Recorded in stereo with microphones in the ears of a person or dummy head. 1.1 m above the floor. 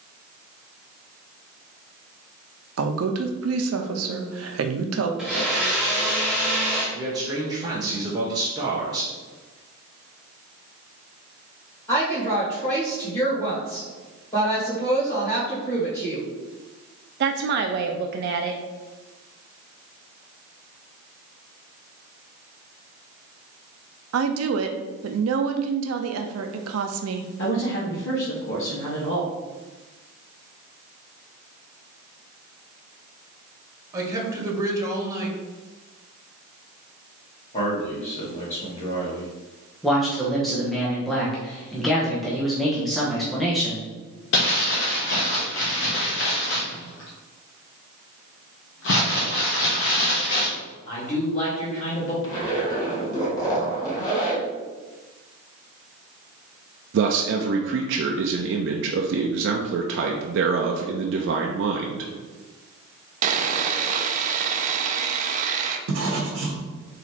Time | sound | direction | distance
2.8 | a woman speaking | 80° right | 0.7 m
5.2 | a blender | centre (ahead or behind) | 1.3 m
6.9 | a man speaking | 15° right (ahead or behind) | 0.7 m
11.9 | a woman speaking | 25° left (ahead or behind) | 1.6 m
17.2 | a woman speaking | 55° right (ahead or behind) | 0.5 m
24.1 | a woman speaking | 85° right | 0.6 m
27.4 | a woman speaking | 65° left (ahead or behind) | 1.3 m
33.9 | a man speaking | 20° right (ahead or behind) | 1.6 m
37.5 | a man speaking | 35° left (ahead or behind) | 1.4 m
39.8 | a man speaking | 5° left (ahead or behind) | 0.8 m
44.3 | crumpling | 65° left (ahead or behind) | 1.2 m
50.9 | a man speaking | 45° left (ahead or behind) | 1.8 m
52.2 | a zipper | 25° left (ahead or behind) | 1.9 m
56.9 | a man speaking | 60° right (ahead or behind) | 0.5 m
63.2 | sawing | 45° right (ahead or behind) | 0.5 m
65.9 | writing | 70° right (ahead or behind) | 0.9 m